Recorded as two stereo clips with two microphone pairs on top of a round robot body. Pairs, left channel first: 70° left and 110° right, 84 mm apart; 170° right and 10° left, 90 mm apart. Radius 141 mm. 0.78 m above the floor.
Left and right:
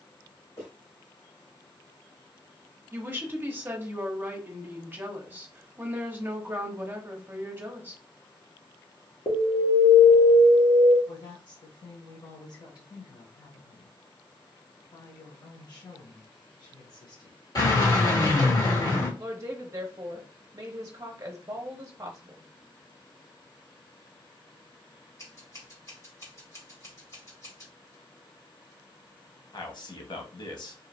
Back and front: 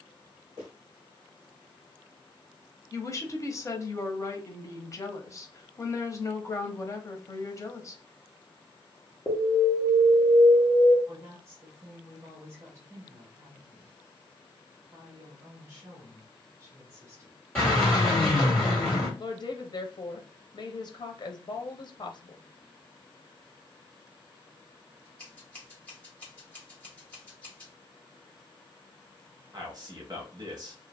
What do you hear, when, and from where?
0.6 s footsteps: 35° left, 0.8 m
2.9 s a woman speaking: 170° right, 1.1 m
9.3 s an alarm: 110° left, 1.3 m
11.1 s a woman speaking: 65° left, 1.2 m
17.6 s a drill: 110° left, 2 m
19.2 s a woman speaking: 160° right, 0.7 m
25.2 s scissors: 115° left, 2 m
29.5 s a man speaking: 50° left, 1.1 m